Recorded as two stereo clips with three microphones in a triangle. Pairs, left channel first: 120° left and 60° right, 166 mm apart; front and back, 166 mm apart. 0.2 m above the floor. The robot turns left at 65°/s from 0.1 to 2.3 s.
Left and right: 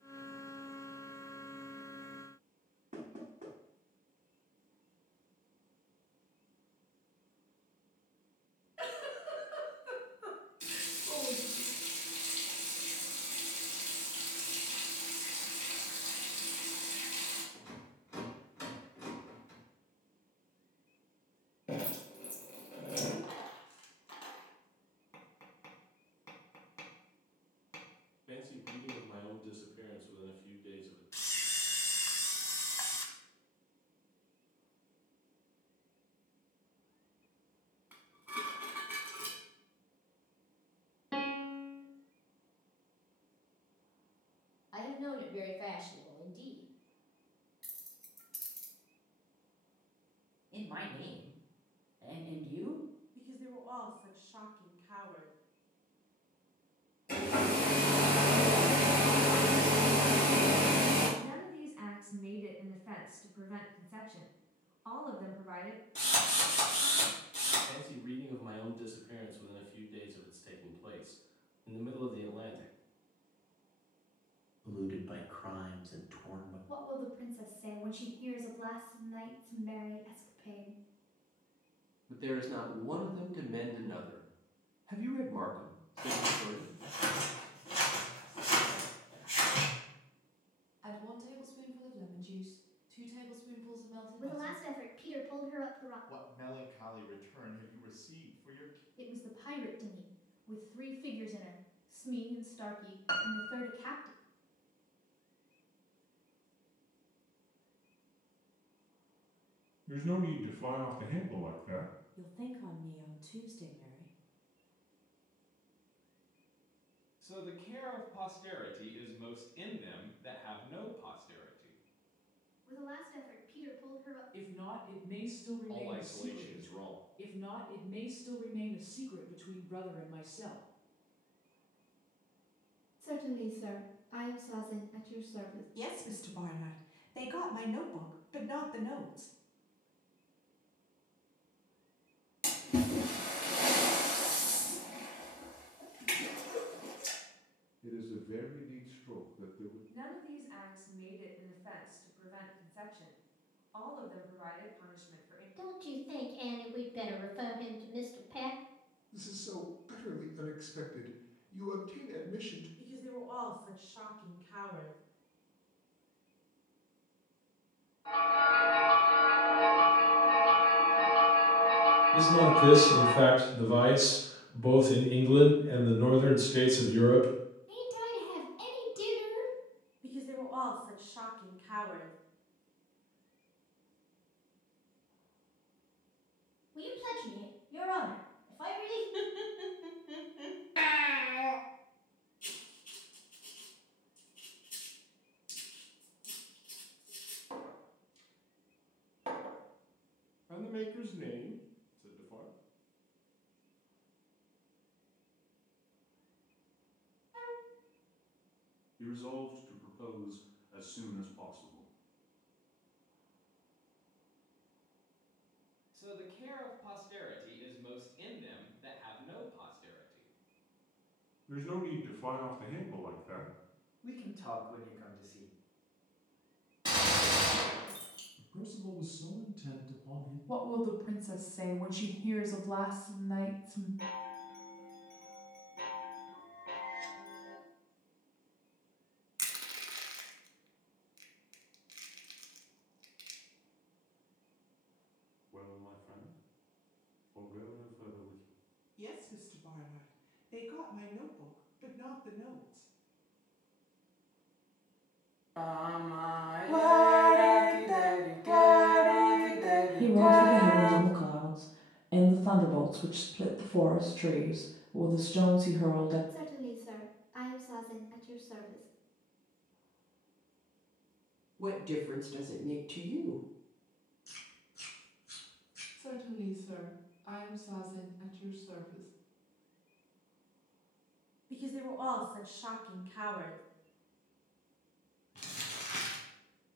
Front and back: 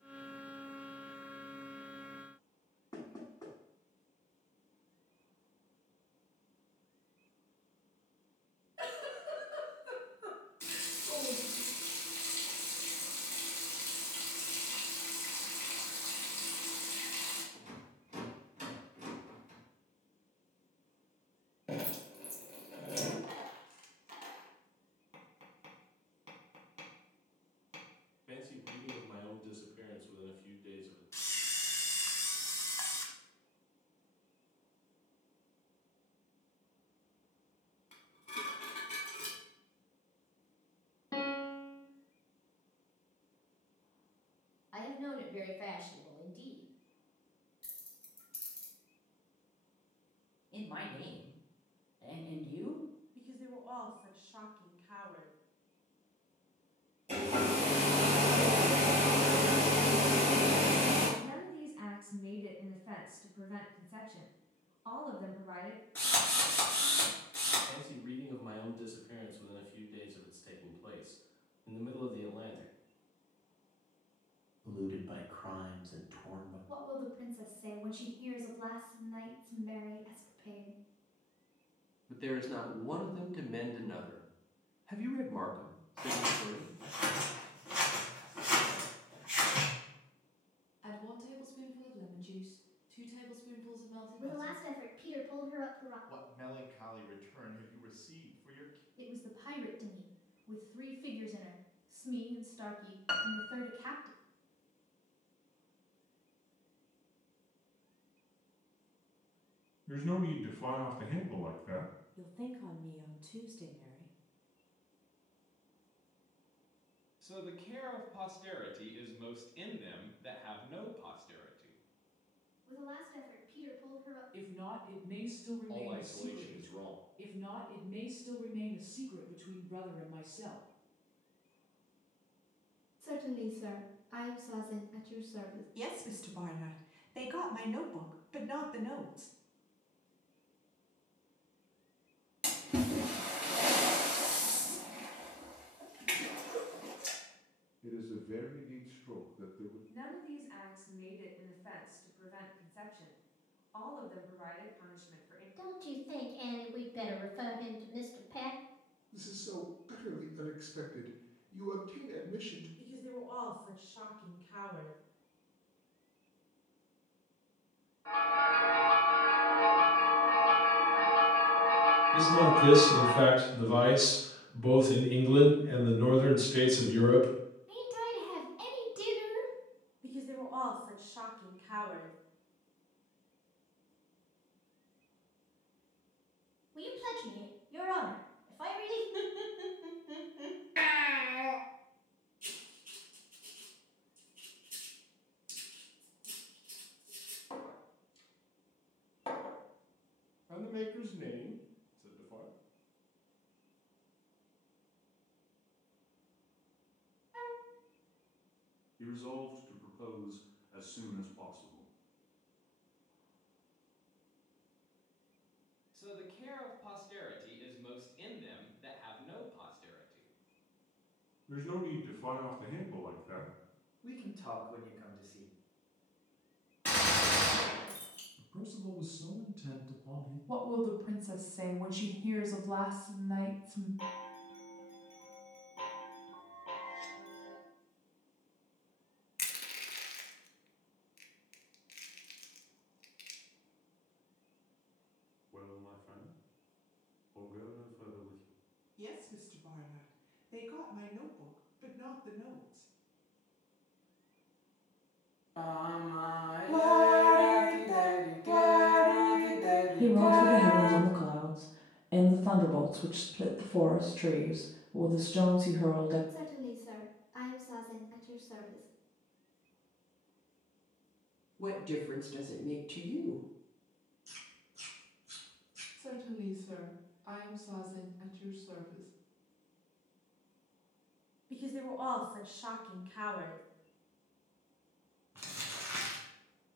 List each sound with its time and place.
2.9 s knocking: 60° right, 1.2 m
8.8 s a giggle: 135° right, 1.4 m
10.6 s a running tap: 70° right, 1.1 m
17.5 s a rattle: 170° right, 1.7 m
21.7 s dripping: 90° left, 1.7 m
23.2 s a dropped coin: 165° left, 0.9 m
25.1 s tapping: straight behind, 1.3 m
28.3 s a man speaking: 85° left, 2 m
31.1 s a camera shutter: 60° left, 0.5 m
37.9 s dishes clattering: 15° left, 1.1 m
41.1 s a piano: 35° left, 0.7 m
44.7 s a woman speaking: 75° left, 1.2 m
47.6 s keys jangling: 30° left, 0.9 m
50.5 s a man speaking: 10° right, 1.3 m
53.1 s a woman speaking: 110° right, 1.0 m
57.1 s a hair dryer: 135° left, 1.3 m
61.2 s a woman speaking: 140° right, 1.6 m
66.0 s a drill: 80° left, 1.8 m
67.7 s a man speaking: 15° right, 1.6 m
74.6 s a man speaking: 150° right, 1.5 m
76.7 s a woman speaking: 130° left, 1.7 m
82.1 s a man speaking: 85° right, 1.1 m
86.0 s scissors: 100° left, 1.6 m
90.8 s a woman speaking: straight ahead, 1.6 m
94.2 s a woman speaking: 145° right, 1.8 m
96.1 s a man speaking: 75° left, 1.2 m
99.0 s a woman speaking: 150° left, 1.1 m
103.1 s a piano: 100° left, 0.6 m
109.9 s a man speaking: 75° right, 1.7 m
112.2 s a woman speaking: 115° left, 1.3 m
117.2 s a man speaking: 100° left, 1.0 m
122.7 s a woman speaking: 160° right, 1.8 m
124.3 s a woman speaking: 115° right, 1.5 m
125.7 s a man speaking: 160° right, 1.2 m
127.2 s a woman speaking: 175° right, 1.6 m
133.0 s a woman speaking: 90° left, 1.8 m
135.8 s a woman speaking: 105° left, 1.0 m
142.4 s a splash: 100° left, 1.9 m
147.8 s a man speaking: 95° left, 1.6 m
149.9 s a woman speaking: 50° right, 1.4 m
155.6 s a woman speaking: 5° left, 1.5 m
159.1 s a man speaking: 140° left, 2 m
162.8 s a woman speaking: 20° left, 1.9 m
168.1 s a bell: 65° left, 1.7 m
172.1 s a man speaking: 80° left, 1.7 m
177.7 s a woman speaking: 105° left, 1.2 m
180.0 s a woman speaking: 125° right, 1.1 m
186.8 s a woman speaking: 95° left, 1.2 m
189.1 s laughter: 135° right, 1.1 m
190.8 s a baby crying: 175° left, 1.3 m
192.4 s writing: 155° left, 1.0 m
197.5 s a clink: 40° right, 0.8 m
200.5 s a man speaking: 165° left, 1.0 m
207.3 s a flute: 100° right, 0.5 m
209.0 s a man speaking: 60° left, 1.7 m
215.9 s a man speaking: 80° right, 1.4 m
221.5 s a man speaking: 45° left, 1.5 m
224.0 s a man speaking: 55° left, 1.8 m
226.8 s a gunshot: 65° right, 1.3 m
228.4 s a man speaking: 105° right, 1.5 m
230.5 s a woman speaking: 155° left, 1.1 m
234.0 s a chime: 50° right, 1.0 m
239.4 s crushing: 5° left, 0.5 m
245.5 s a man speaking: 95° right, 1.6 m
249.0 s a woman speaking: 125° left, 1.8 m
255.6 s singing: 25° left, 0.5 m
260.0 s a woman speaking: 125° left, 1.1 m
266.3 s a woman speaking: 45° left, 1.5 m
271.6 s a woman speaking: 15° right, 1.3 m
274.3 s chewing: 135° left, 1.5 m
276.0 s a woman speaking: 130° left, 1.8 m
281.5 s a woman speaking: 110° right, 1.1 m
285.4 s crumpling: 110° left, 1.1 m